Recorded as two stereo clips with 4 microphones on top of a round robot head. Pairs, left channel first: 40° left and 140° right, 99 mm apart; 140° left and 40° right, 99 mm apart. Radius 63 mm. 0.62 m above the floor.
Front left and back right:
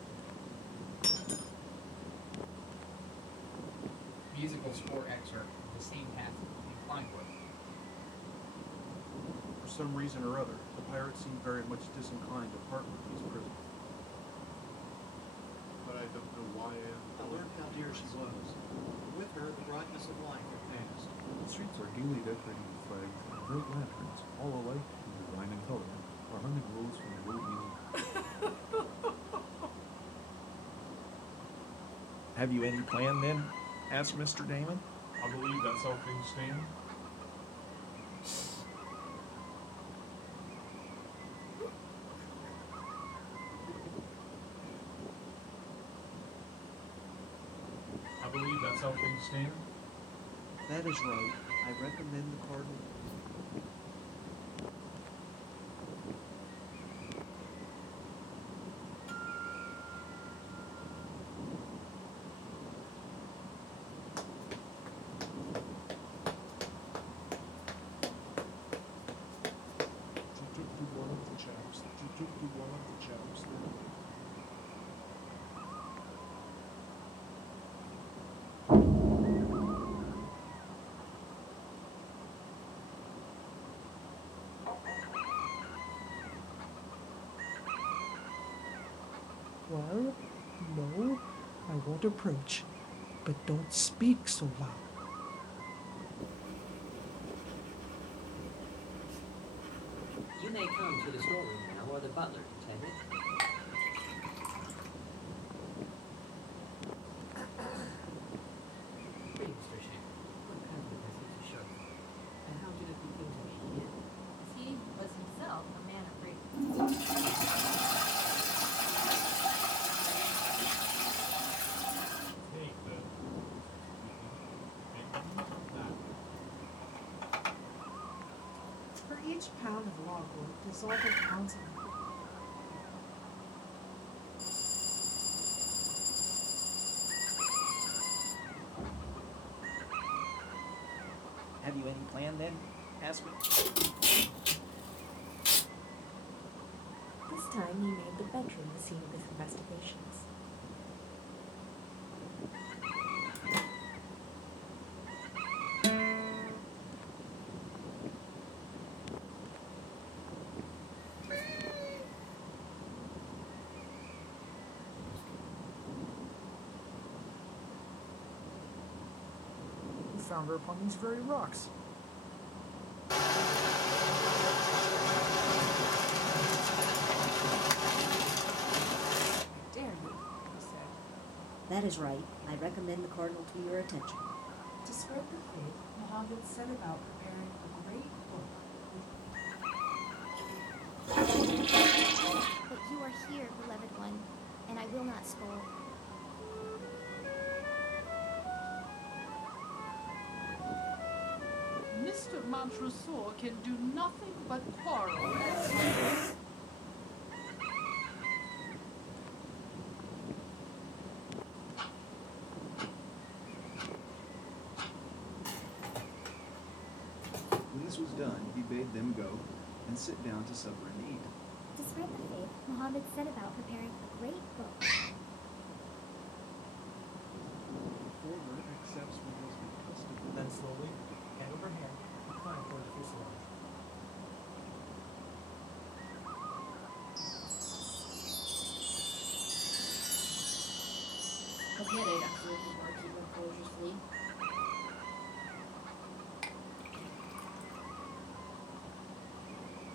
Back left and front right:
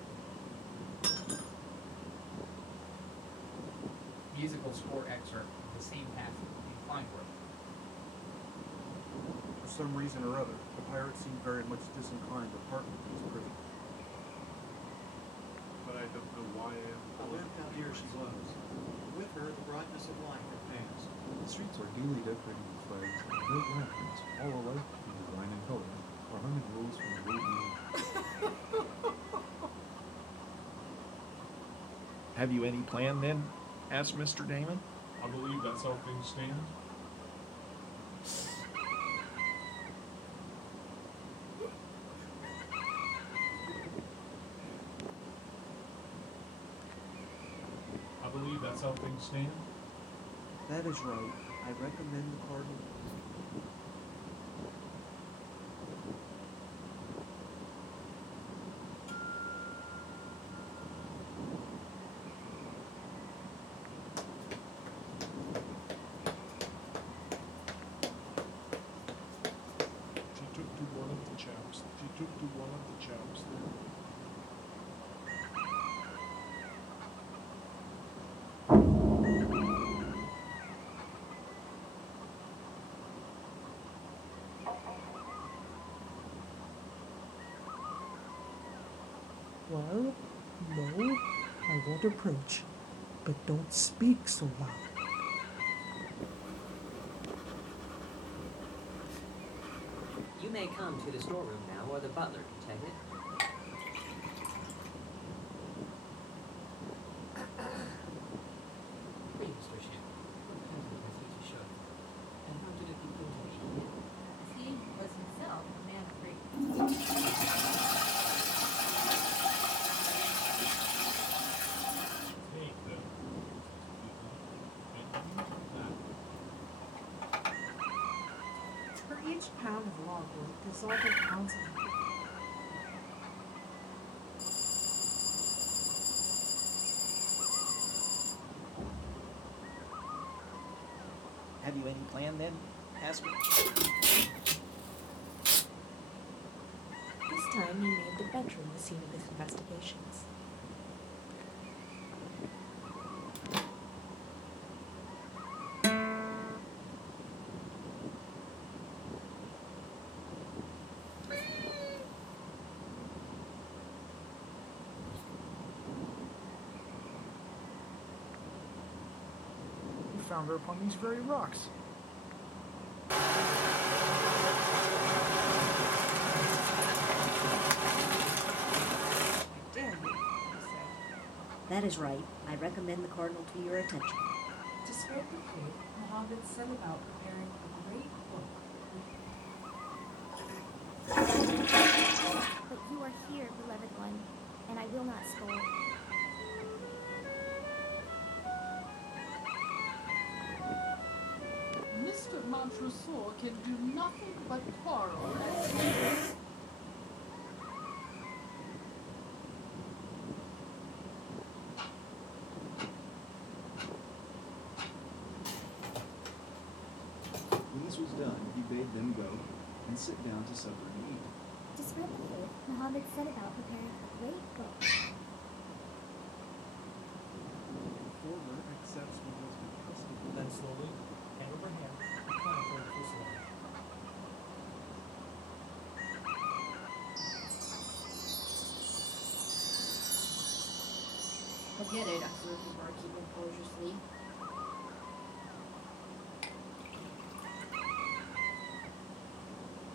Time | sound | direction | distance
1.0 | breaking glass | 40° left | 1.4 m
4.3 | a woman speaking | 80° left | 2.5 m
9.6 | a man speaking | 30° right | 1.0 m
15.8 | a man speaking | 75° left | 1.4 m
17.2 | a man speaking | 80° left | 2 m
21.4 | a man speaking | 15° right | 0.9 m
27.9 | a giggle | 15° right | 0.8 m
32.4 | a man speaking | 10° left | 0.5 m
35.2 | a man speaking | 110° left | 2.5 m
38.2 | breathing | 85° left | 2.5 m
41.6 | a giggle | 15° right | 1.2 m
48.2 | a man speaking | 120° left | 2 m
50.7 | a woman speaking | 150° left | 0.5 m
52.9 | whispering | 105° left | 3 m
59.1 | a guitar | 120° left | 3 m
64.2 | running footsteps | 125° left | 3 m
70.3 | a man speaking | 45° left | 0.7 m
72.0 | a man speaking | 105° right | 0.7 m
78.7 | an explosion | 105° right | 0.6 m
84.7 | tapping | 25° left | 1.4 m
89.7 | a woman speaking | 40° right | 0.5 m
96.2 | writing | 130° right | 0.6 m
100.4 | a man speaking | 50° left | 1.4 m
103.4 | a clink | 130° left | 1.9 m
107.3 | throat clearing | 70° left | 1.2 m
109.4 | a man speaking | 115° left | 2.5 m
114.4 | a woman speaking | 95° left | 3.5 m
116.5 | a toilet flushing | 95° left | 3.5 m
122.4 | a man speaking | 110° left | 2.5 m
125.1 | a running tap | 95° left | 2.5 m
129.1 | a woman speaking | 10° left | 1.2 m
130.9 | a bird | 100° right | 0.8 m
134.4 | a bell | 125° left | 1.9 m
138.8 | an explosion | 15° right | 1.1 m
141.6 | a man speaking | 85° right | 0.7 m
143.4 | tape being pulled | straight ahead | 1.2 m
147.3 | a woman speaking | 120° right | 1.1 m
153.3 | a microwave | 110° right | 0.6 m
155.8 | a guitar | 105° right | 0.6 m
161.0 | a cat meowing | 80° right | 0.9 m
164.9 | whispering | 125° left | 2.5 m
170.1 | a man speaking | 105° right | 0.6 m
173.1 | crushing | 20° left | 1.0 m
179.5 | a woman speaking | 65° left | 0.9 m
181.7 | a woman speaking | 145° right | 0.6 m
184.8 | a woman speaking | 10° right | 1.9 m
189.1 | a toilet flushing | 155° right | 0.8 m
192.7 | a woman speaking | 40° right | 0.6 m
196.4 | a flute | 105° left | 2.5 m
201.9 | a woman speaking | 125° left | 1.2 m
205.1 | a zipper | 105° left | 2.5 m
211.8 | ticking | 90° left | 2.5 m
215.4 | a rattle | 110° left | 2.0 m
217.7 | a man speaking | 130° left | 0.9 m
221.8 | a woman speaking | 110° left | 0.9 m
224.8 | a bird | 140° left | 1.2 m
228.0 | a man speaking | 165° left | 0.7 m
230.3 | a man speaking | 105° left | 2 m
237.2 | a chime | 50° right | 0.6 m
241.8 | a woman speaking | 80° left | 1.8 m
246.4 | a clink | 130° left | 1.0 m